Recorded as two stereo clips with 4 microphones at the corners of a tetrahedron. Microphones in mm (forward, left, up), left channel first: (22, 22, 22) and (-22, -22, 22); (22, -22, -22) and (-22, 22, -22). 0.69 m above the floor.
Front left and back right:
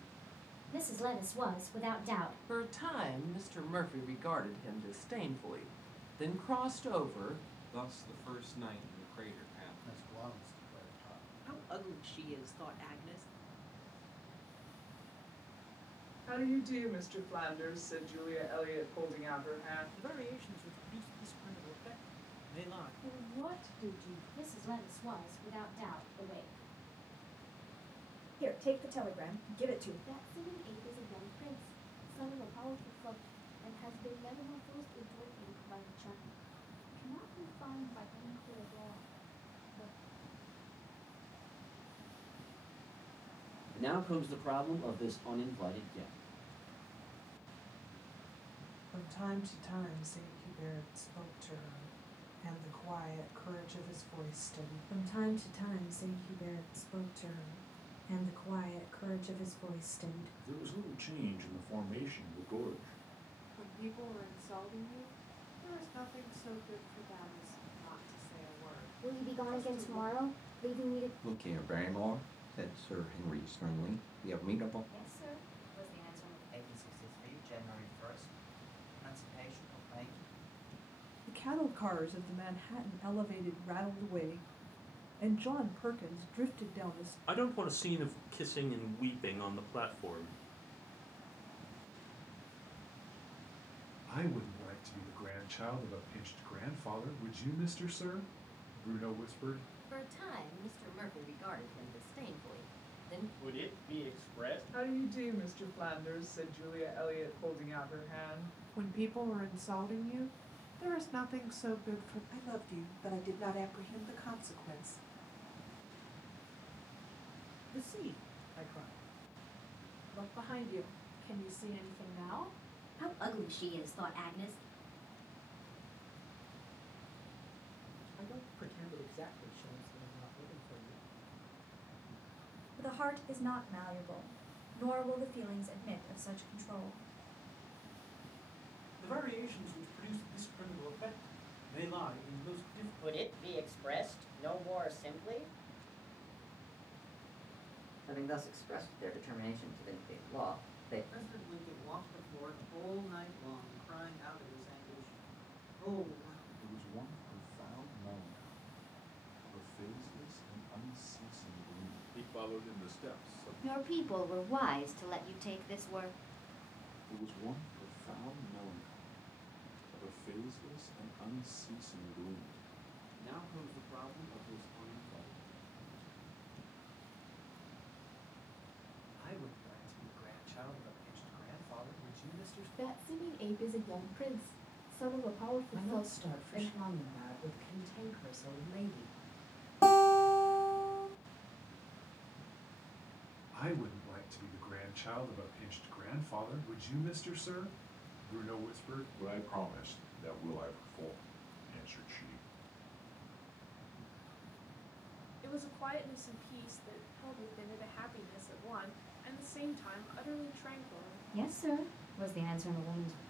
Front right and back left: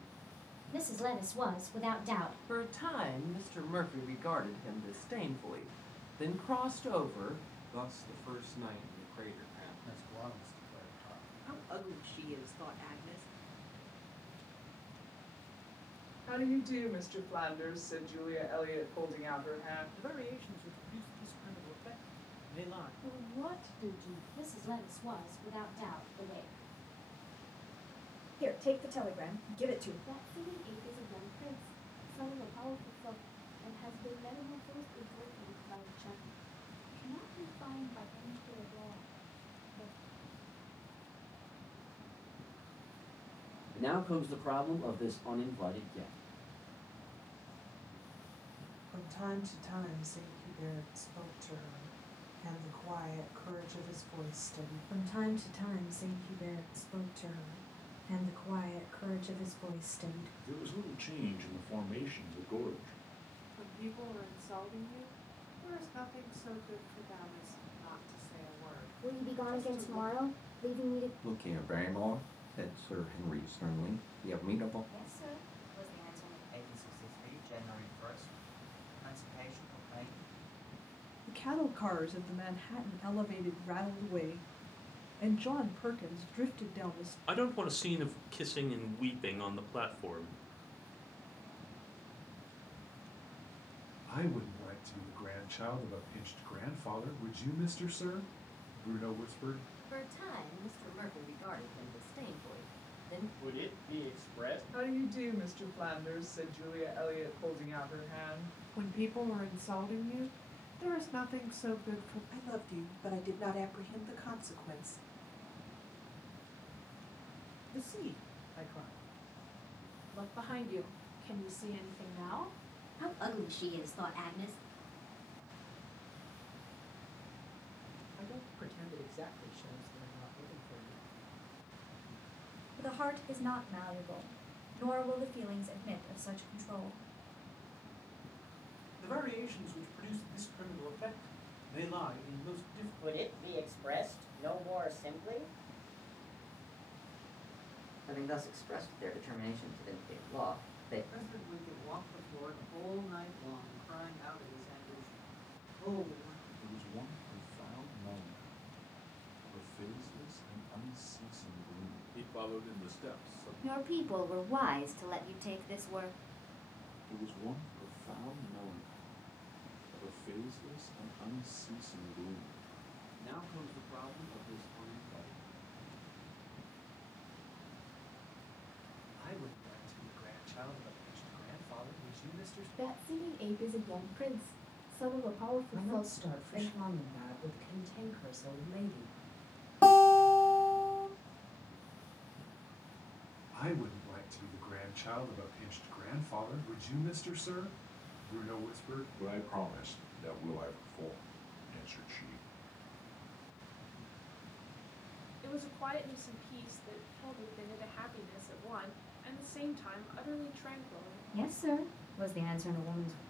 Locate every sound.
0.7 s a woman speaking: 170° right, 0.9 m
2.5 s a woman speaking: 65° right, 0.7 m
7.7 s a man speaking: 135° left, 1.0 m
9.8 s a man speaking: 45° right, 1.9 m
11.4 s a woman speaking: 145° left, 0.6 m
16.3 s a woman speaking: 40° right, 1.5 m
19.9 s a man speaking: 35° right, 0.5 m
23.0 s a woman speaking: 85° right, 1.4 m
24.4 s a woman speaking: 50° right, 1.0 m
28.4 s a woman speaking: 115° right, 1.0 m
30.1 s a woman speaking: 5° right, 0.7 m
36.9 s a woman speaking: 25° left, 0.8 m
43.7 s a man speaking: 35° right, 1.3 m
48.9 s a woman speaking: 130° left, 0.9 m
54.9 s a woman speaking: 25° left, 0.8 m
60.4 s a man speaking: 105° right, 0.8 m
63.6 s a woman speaking: 5° left, 1.5 m
69.0 s a woman speaking: 70° right, 1.0 m
71.2 s a man speaking: 20° right, 0.6 m
74.9 s a woman speaking: 40° right, 1.6 m
76.5 s a man speaking: 40° right, 1.9 m
81.3 s a woman speaking: 110° right, 0.6 m
87.3 s a man speaking: 40° left, 0.6 m
94.1 s a man speaking: 50° right, 0.6 m
99.9 s a woman speaking: 40° right, 0.8 m
103.4 s a man speaking: 25° right, 1.0 m
104.7 s a woman speaking: 75° left, 0.8 m
108.8 s a woman speaking: 60° right, 0.7 m
112.3 s a woman speaking: 5° right, 0.9 m
117.7 s a man speaking: 80° right, 1.3 m
120.1 s a woman speaking: 140° right, 1.2 m
123.0 s a woman speaking: 25° right, 1.1 m
128.2 s a man speaking: 55° left, 0.8 m
132.8 s a woman speaking: 175° right, 0.8 m
139.0 s a man speaking: straight ahead, 1.5 m
143.0 s a man speaking: 125° left, 0.8 m
148.1 s a man speaking: 10° left, 1.6 m
151.1 s a man speaking: 45° right, 1.7 m
156.6 s a man speaking: 25° right, 1.6 m
162.1 s a man speaking: 40° right, 1.2 m
163.6 s a woman speaking: 105° left, 0.5 m
167.1 s a man speaking: 165° left, 0.9 m
173.2 s a man speaking: 160° right, 0.8 m
179.2 s a man speaking: 50° left, 1.1 m
182.8 s a woman speaking: 90° left, 0.7 m
185.7 s a woman speaking: 35° right, 1.7 m
189.8 s a guitar: 10° left, 0.7 m
193.5 s a man speaking: 70° right, 1.0 m
199.2 s a man speaking: 5° right, 1.6 m
205.4 s a woman speaking: 10° left, 0.6 m
211.3 s a woman speaking: 85° right, 0.7 m